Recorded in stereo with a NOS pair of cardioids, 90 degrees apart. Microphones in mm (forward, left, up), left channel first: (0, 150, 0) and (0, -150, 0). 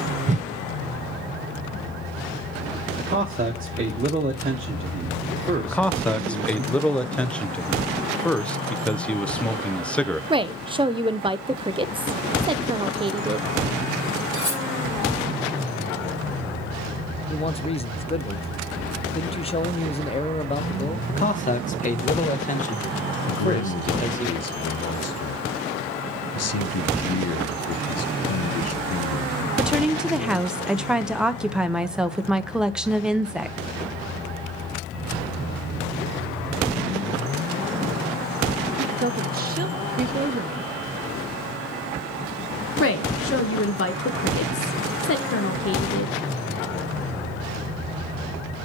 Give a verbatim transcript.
Cossacks paid little attention to him. First, Cossacks paid little attention to him. First, because he was smoking a cigarette. Right, shall you invite the crickets? Said Colonel Katydid. He wants reasons, good one. Didn't you show him he was in error about the bill? Cossacks paid little attention to him. First, because he was he seemed to appear with his English humor. Returning to the house, I tried to occupy myself with my collection of insects. Pray, shall you invite the crickets? Said Colonel Katydid.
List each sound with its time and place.
0.3 s a whoosh: 25° right, 0.5 m
3.0 s a man speaking: 25° right, 1.2 m
5.6 s a man speaking: 5° left, 0.7 m
10.3 s a woman speaking: 15° right, 0.6 m
14.3 s cutlery clinking: 20° left, 2.5 m
17.3 s a man speaking: 20° left, 0.8 m
21.1 s a man speaking: 25° left, 1.5 m
23.3 s a man speaking: 55° left, 0.9 m
29.6 s a woman speaking: 5° right, 0.9 m
38.8 s a woman speaking: 30° right, 1.0 m
42.8 s a woman speaking: 45° left, 1.3 m